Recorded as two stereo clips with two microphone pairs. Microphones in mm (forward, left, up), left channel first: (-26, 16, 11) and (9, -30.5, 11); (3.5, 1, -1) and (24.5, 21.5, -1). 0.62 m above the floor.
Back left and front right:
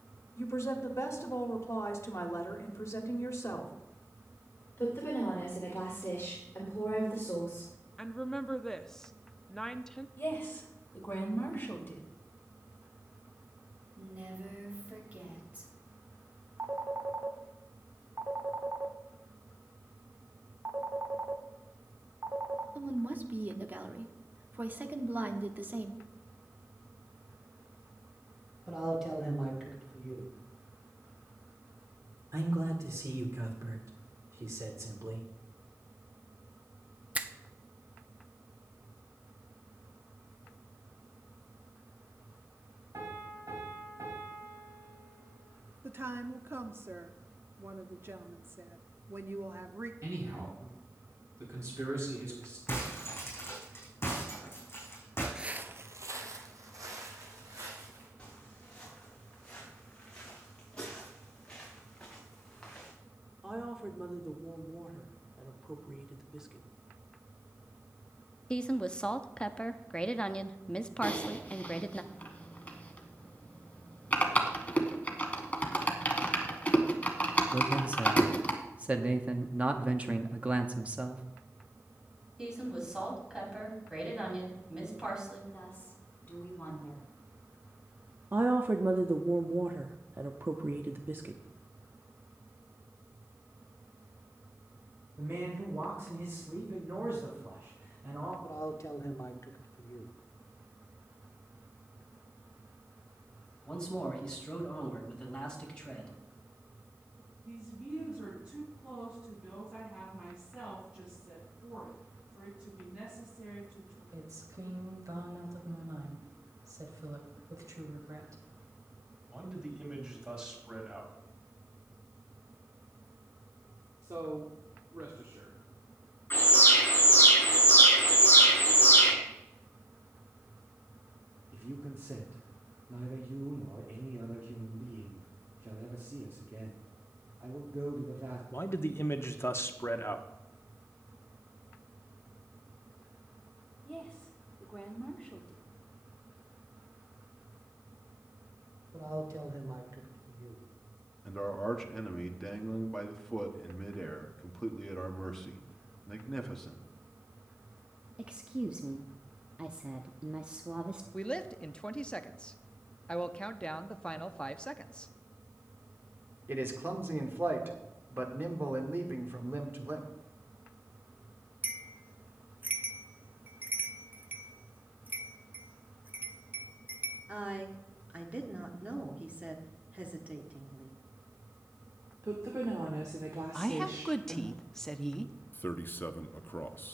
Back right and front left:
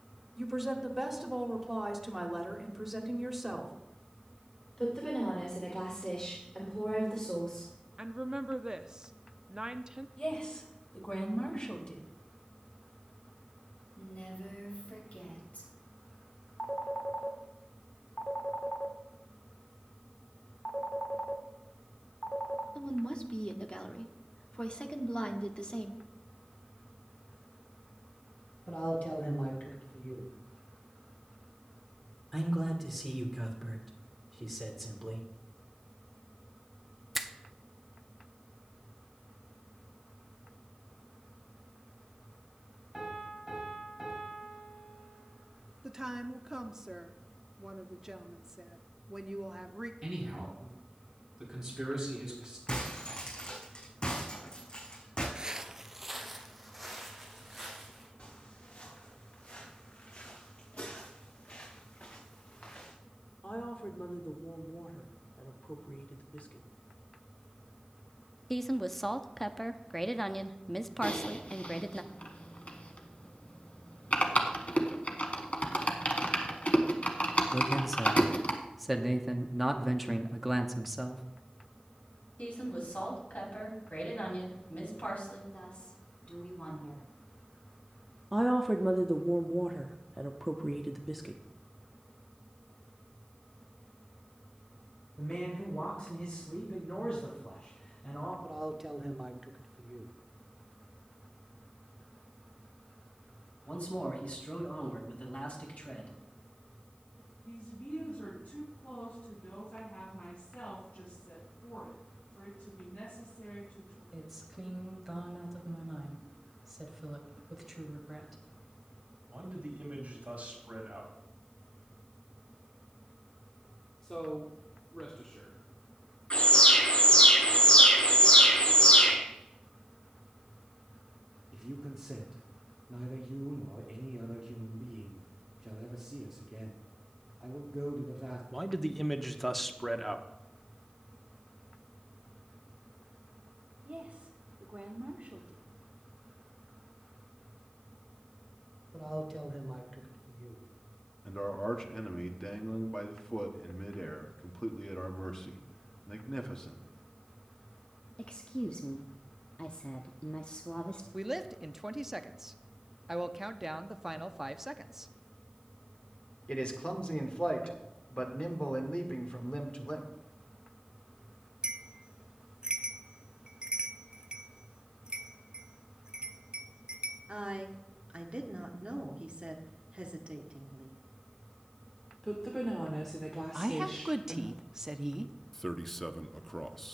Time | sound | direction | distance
0.4 | a woman speaking | 130° left | 1.6 m
4.8 | a woman speaking | 160° left | 2.5 m
8.0 | a woman speaking | 60° left | 0.6 m
10.2 | a woman speaking | straight behind | 3 m
14.0 | a woman speaking | 115° right | 4 m
16.6 | a phone ringing | 95° right | 1.0 m
22.8 | a woman speaking | 100° right | 1.1 m
28.7 | a man speaking | 135° right | 4.5 m
32.3 | a man speaking | 50° right | 2.5 m
37.1 | a finger snap | 45° right | 0.7 m
42.9 | a piano | 45° right | 4.5 m
45.8 | a woman speaking | 25° right | 0.8 m
50.0 | a man speaking | 30° right | 4.5 m
52.7 | breaking glass | 175° left | 5.5 m
55.4 | footsteps | 15° left | 0.7 m
58.2 | footsteps | 165° right | 5.5 m
63.4 | a woman speaking | 135° right | 1.4 m
68.5 | a woman speaking | 160° left | 0.6 m
71.0 | typing on a keyboard | 170° right | 1.4 m
77.5 | a man speaking | 45° right | 0.9 m
82.4 | a woman speaking | 130° right | 5 m
85.5 | a woman speaking | straight behind | 5 m
88.3 | a woman speaking | 50° right | 0.7 m
95.2 | a man speaking | 95° right | 2.5 m
98.4 | a man speaking | 120° left | 1.3 m
103.7 | a man speaking | 160° right | 4 m
107.5 | a woman speaking | 130° right | 6 m
114.1 | a woman speaking | 45° right | 2.5 m
119.3 | a man speaking | 15° left | 4 m
124.0 | a man speaking | 75° right | 1.4 m
126.3 | an alarm | 175° left | 7 m
131.5 | a man speaking | 30° right | 1.5 m
138.5 | a man speaking | 140° left | 0.8 m
143.8 | a woman speaking | 35° left | 1.6 m
148.9 | a man speaking | 50° right | 2.5 m
151.2 | a man speaking | 160° right | 1.1 m
158.2 | a woman speaking | 115° right | 0.7 m
161.1 | a woman speaking | 95° left | 0.5 m
166.5 | a man speaking | 95° right | 1.7 m
171.6 | a bell | 5° right | 0.7 m
177.3 | a woman speaking | 5° left | 1.1 m
182.2 | a woman speaking | 55° right | 1.5 m
183.5 | a woman speaking | 65° left | 0.6 m
185.5 | a man speaking | 150° left | 0.7 m